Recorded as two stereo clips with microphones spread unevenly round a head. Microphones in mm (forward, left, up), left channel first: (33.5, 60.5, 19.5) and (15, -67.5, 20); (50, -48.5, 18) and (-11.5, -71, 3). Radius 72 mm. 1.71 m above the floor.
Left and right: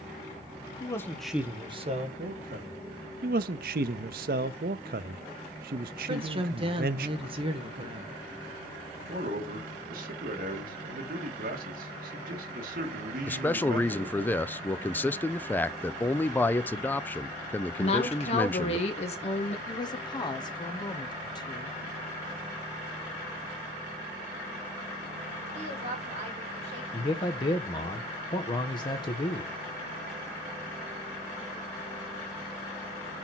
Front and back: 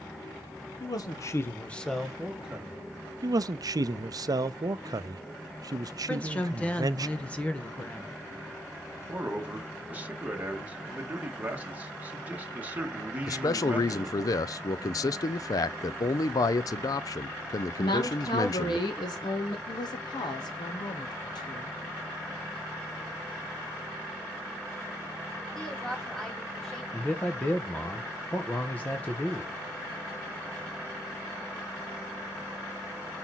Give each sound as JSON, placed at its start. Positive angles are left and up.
{"t": 0.8, "sound": "a man speaking", "azimuth_deg": 20, "distance_m": 1.3}
{"t": 3.2, "sound": "a man speaking", "azimuth_deg": -130, "distance_m": 0.5}
{"t": 6.1, "sound": "a woman speaking", "azimuth_deg": -50, "distance_m": 1.3}
{"t": 9.1, "sound": "a man speaking", "azimuth_deg": -90, "distance_m": 1.6}
{"t": 13.3, "sound": "a man speaking", "azimuth_deg": 5, "distance_m": 0.5}
{"t": 17.8, "sound": "a woman speaking", "azimuth_deg": 40, "distance_m": 1.4}
{"t": 19.7, "sound": "a woman speaking", "azimuth_deg": 25, "distance_m": 1.1}
{"t": 25.5, "sound": "a woman speaking", "azimuth_deg": -60, "distance_m": 4.0}
{"t": 26.9, "sound": "a man speaking", "azimuth_deg": 50, "distance_m": 0.7}